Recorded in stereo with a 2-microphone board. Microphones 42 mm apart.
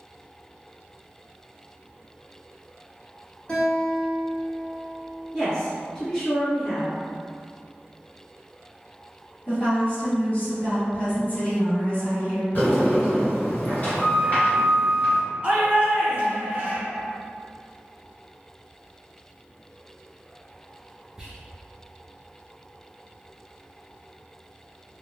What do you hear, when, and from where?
3.5 s a guitar: 20° left (ahead or behind), 0.9 m
5.3 s a woman speaking: 10° left (ahead or behind), 1.6 m
9.5 s a woman speaking: 35° left (ahead or behind), 1.7 m
12.6 s a sliding door: 40° left (ahead or behind), 1.9 m
15.4 s a shout: 30° right (ahead or behind), 1.2 m
21.2 s whispering: 5° right (ahead or behind), 1.5 m